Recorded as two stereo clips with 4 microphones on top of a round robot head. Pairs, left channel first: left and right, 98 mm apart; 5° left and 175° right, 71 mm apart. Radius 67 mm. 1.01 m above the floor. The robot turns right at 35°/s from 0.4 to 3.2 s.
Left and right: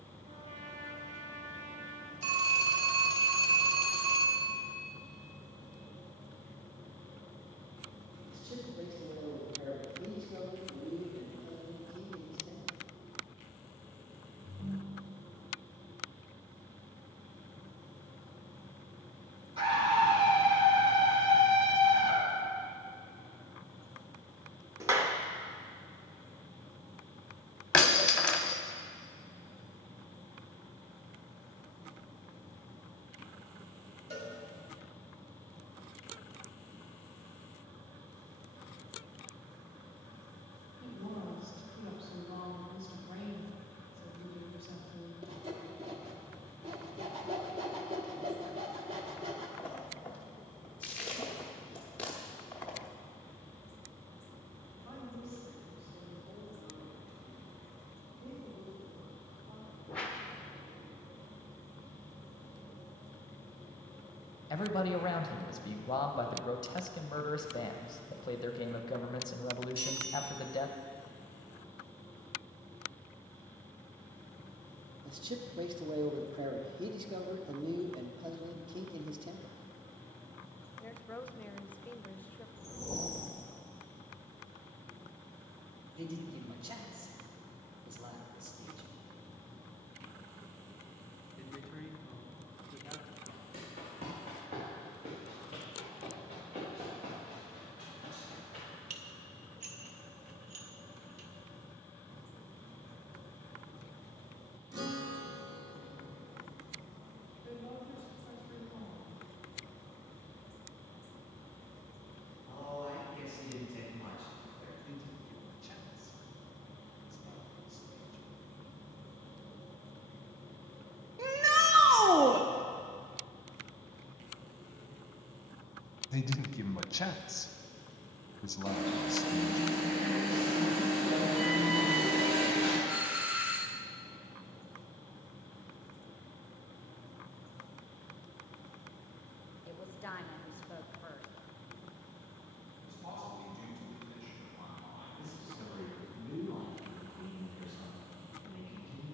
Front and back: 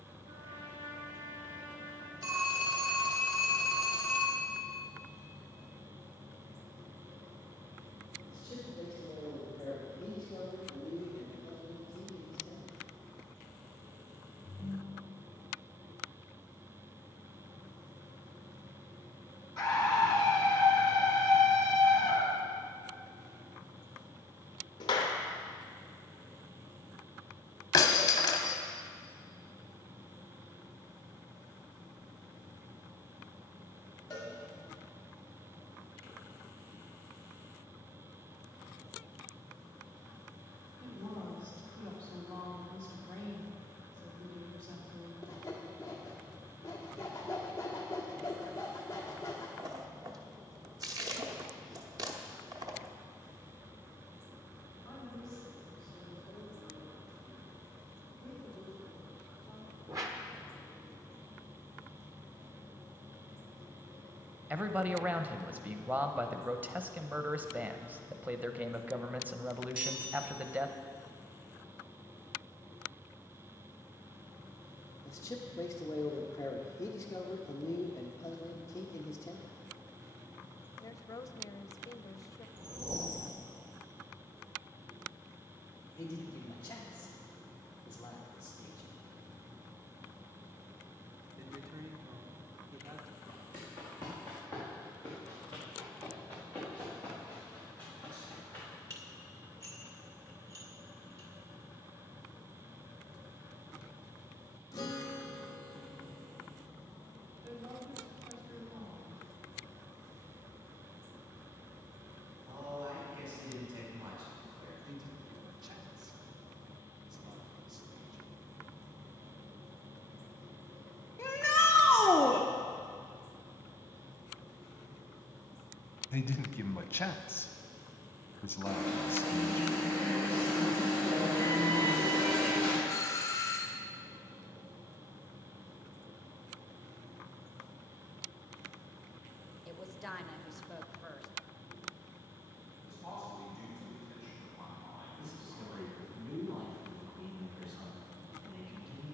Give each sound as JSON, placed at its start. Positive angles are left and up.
{"t": 0.2, "sound": "a trumpet", "azimuth_deg": -135, "distance_m": 1.0}
{"t": 2.2, "sound": "a phone ringing", "azimuth_deg": -115, "distance_m": 1.2}
{"t": 8.2, "sound": "a man speaking", "azimuth_deg": -55, "distance_m": 2.5}
{"t": 14.4, "sound": "a ringtone", "azimuth_deg": -110, "distance_m": 1.5}
{"t": 19.6, "sound": "a scream", "azimuth_deg": -70, "distance_m": 2.0}
{"t": 24.8, "sound": "a clap", "azimuth_deg": -30, "distance_m": 0.9}
{"t": 27.7, "sound": "breaking glass", "azimuth_deg": 15, "distance_m": 0.8}
{"t": 34.1, "sound": "a cowbell", "azimuth_deg": -75, "distance_m": 2.0}
{"t": 40.8, "sound": "a woman speaking", "azimuth_deg": -125, "distance_m": 2.5}
{"t": 45.2, "sound": "sawing", "azimuth_deg": -60, "distance_m": 1.3}
{"t": 49.6, "sound": "a splash", "azimuth_deg": 170, "distance_m": 0.8}
{"t": 54.7, "sound": "a woman speaking", "azimuth_deg": -75, "distance_m": 3.5}
{"t": 59.9, "sound": "a whoosh", "azimuth_deg": 170, "distance_m": 1.2}
{"t": 64.5, "sound": "a man speaking", "azimuth_deg": 125, "distance_m": 0.8}
{"t": 69.8, "sound": "a chime", "azimuth_deg": -165, "distance_m": 4.5}
{"t": 75.0, "sound": "a man speaking", "azimuth_deg": -50, "distance_m": 1.1}
{"t": 80.8, "sound": "a woman speaking", "azimuth_deg": 20, "distance_m": 0.6}
{"t": 82.6, "sound": "a whoosh", "azimuth_deg": 180, "distance_m": 2.0}
{"t": 86.0, "sound": "a man speaking", "azimuth_deg": -60, "distance_m": 1.8}
{"t": 91.3, "sound": "a man speaking", "azimuth_deg": 175, "distance_m": 0.9}
{"t": 93.3, "sound": "footsteps", "azimuth_deg": -130, "distance_m": 3.5}
{"t": 98.9, "sound": "dishes clattering", "azimuth_deg": -110, "distance_m": 0.7}
{"t": 104.7, "sound": "a guitar", "azimuth_deg": -45, "distance_m": 1.5}
{"t": 107.4, "sound": "a woman speaking", "azimuth_deg": 165, "distance_m": 3.5}
{"t": 112.5, "sound": "a man speaking", "azimuth_deg": 165, "distance_m": 4.5}
{"t": 114.8, "sound": "a man speaking", "azimuth_deg": 180, "distance_m": 1.7}
{"t": 121.2, "sound": "a shout", "azimuth_deg": -45, "distance_m": 0.6}
{"t": 126.1, "sound": "a man speaking", "azimuth_deg": 55, "distance_m": 0.7}
{"t": 128.7, "sound": "an alarm", "azimuth_deg": -125, "distance_m": 2.0}
{"t": 132.9, "sound": "a doorbell", "azimuth_deg": -20, "distance_m": 0.8}
{"t": 139.7, "sound": "a woman speaking", "azimuth_deg": 95, "distance_m": 0.8}
{"t": 142.8, "sound": "a man speaking", "azimuth_deg": -100, "distance_m": 3.5}
{"t": 145.2, "sound": "a man speaking", "azimuth_deg": -170, "distance_m": 4.0}